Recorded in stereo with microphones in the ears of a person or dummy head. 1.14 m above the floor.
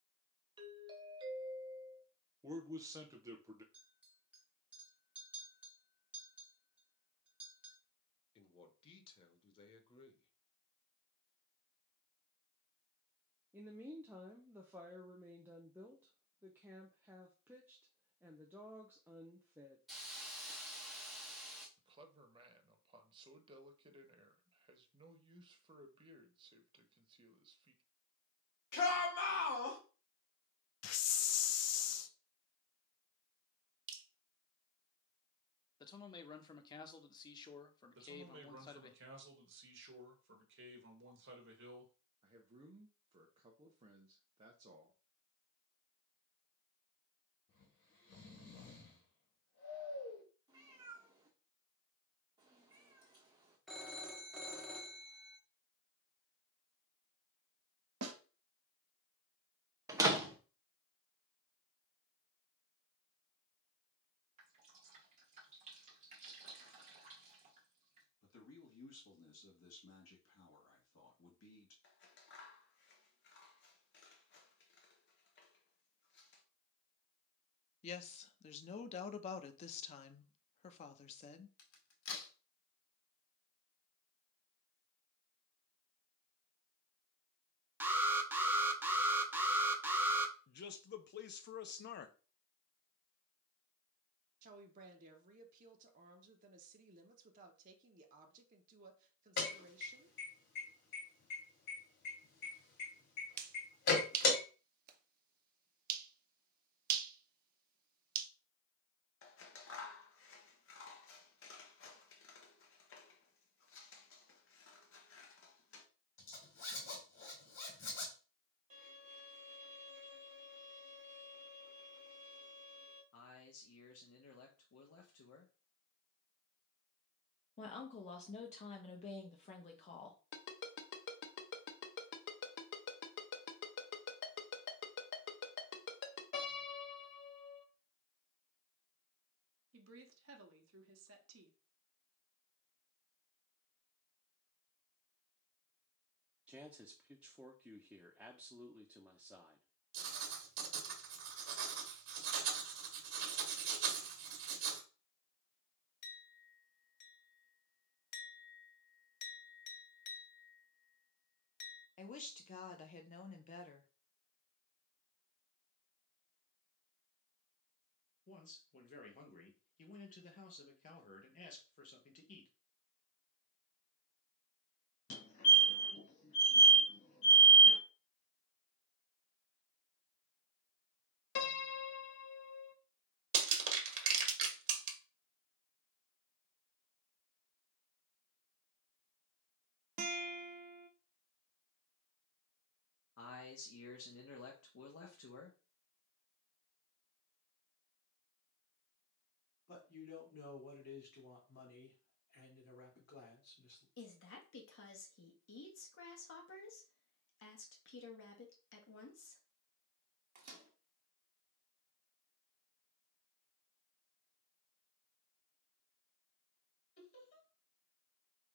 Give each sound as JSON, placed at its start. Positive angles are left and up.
{"t": 0.6, "sound": "a doorbell", "side_deg": -20, "distance_m": 0.7}
{"t": 2.4, "sound": "a man speaking", "side_deg": -15, "distance_m": 0.8}
{"t": 3.7, "sound": "a clink", "side_deg": -10, "distance_m": 1.2}
{"t": 8.3, "sound": "a man speaking", "side_deg": 30, "distance_m": 1.1}
{"t": 13.5, "sound": "a woman speaking", "side_deg": -10, "distance_m": 0.5}
{"t": 19.9, "sound": "a hiss", "side_deg": 0, "distance_m": 1.0}
{"t": 21.8, "sound": "a man speaking", "side_deg": -25, "distance_m": 0.9}
{"t": 28.7, "sound": "a shout", "side_deg": 55, "distance_m": 2.0}
{"t": 30.8, "sound": "a hiss", "side_deg": 80, "distance_m": 0.6}
{"t": 33.9, "sound": "dripping", "side_deg": -65, "distance_m": 1.1}
{"t": 35.8, "sound": "a man speaking", "side_deg": 25, "distance_m": 0.8}
{"t": 38.0, "sound": "a man speaking", "side_deg": -55, "distance_m": 1.3}
{"t": 42.2, "sound": "a man speaking", "side_deg": -35, "distance_m": 0.7}
{"t": 47.5, "sound": "snoring", "side_deg": 60, "distance_m": 2.0}
{"t": 50.5, "sound": "a cat meowing", "side_deg": -25, "distance_m": 1.5}
{"t": 53.7, "sound": "a phone ringing", "side_deg": 0, "distance_m": 0.9}
{"t": 58.0, "sound": "a snare drum", "side_deg": -80, "distance_m": 1.0}
{"t": 59.9, "sound": "a door slam", "side_deg": -15, "distance_m": 0.7}
{"t": 64.4, "sound": "dripping", "side_deg": -40, "distance_m": 1.3}
{"t": 68.2, "sound": "a man speaking", "side_deg": 75, "distance_m": 1.9}
{"t": 71.8, "sound": "scissors", "side_deg": 55, "distance_m": 1.1}
{"t": 77.8, "sound": "a woman speaking", "side_deg": 40, "distance_m": 0.7}
{"t": 81.6, "sound": "a crack", "side_deg": 75, "distance_m": 1.7}
{"t": 87.8, "sound": "an alarm", "side_deg": -10, "distance_m": 0.7}
{"t": 90.5, "sound": "a man speaking", "side_deg": 55, "distance_m": 0.6}
{"t": 94.4, "sound": "a woman speaking", "side_deg": -45, "distance_m": 0.8}
{"t": 99.4, "sound": "an alarm", "side_deg": 65, "distance_m": 2.0}
{"t": 103.4, "sound": "a finger snap", "side_deg": -50, "distance_m": 0.7}
{"t": 109.2, "sound": "scissors", "side_deg": 65, "distance_m": 1.2}
{"t": 116.2, "sound": "a zipper", "side_deg": 60, "distance_m": 2.0}
{"t": 118.7, "sound": "a violin", "side_deg": -45, "distance_m": 1.0}
{"t": 123.1, "sound": "a man speaking", "side_deg": 80, "distance_m": 0.9}
{"t": 127.6, "sound": "a woman speaking", "side_deg": 35, "distance_m": 1.1}
{"t": 130.3, "sound": "a ringtone", "side_deg": 60, "distance_m": 0.8}
{"t": 136.3, "sound": "a piano", "side_deg": 35, "distance_m": 1.4}
{"t": 139.7, "sound": "a woman speaking", "side_deg": -70, "distance_m": 1.1}
{"t": 146.5, "sound": "a man speaking", "side_deg": -5, "distance_m": 0.6}
{"t": 149.9, "sound": "writing", "side_deg": -65, "distance_m": 1.4}
{"t": 156.0, "sound": "a clink", "side_deg": 60, "distance_m": 0.7}
{"t": 162.0, "sound": "a woman speaking", "side_deg": 40, "distance_m": 0.8}
{"t": 168.3, "sound": "a man speaking", "side_deg": 40, "distance_m": 1.1}
{"t": 175.1, "sound": "a fire alarm", "side_deg": 45, "distance_m": 2.5}
{"t": 181.3, "sound": "a piano", "side_deg": 60, "distance_m": 0.8}
{"t": 183.3, "sound": "crushing", "side_deg": -40, "distance_m": 1.2}
{"t": 190.0, "sound": "a guitar", "side_deg": -45, "distance_m": 0.5}
{"t": 193.2, "sound": "a man speaking", "side_deg": 70, "distance_m": 1.0}
{"t": 199.7, "sound": "a man speaking", "side_deg": 55, "distance_m": 2.0}
{"t": 204.0, "sound": "a woman speaking", "side_deg": 65, "distance_m": 1.6}
{"t": 210.3, "sound": "a microwave", "side_deg": -45, "distance_m": 1.3}
{"t": 217.0, "sound": "laughter", "side_deg": 50, "distance_m": 1.9}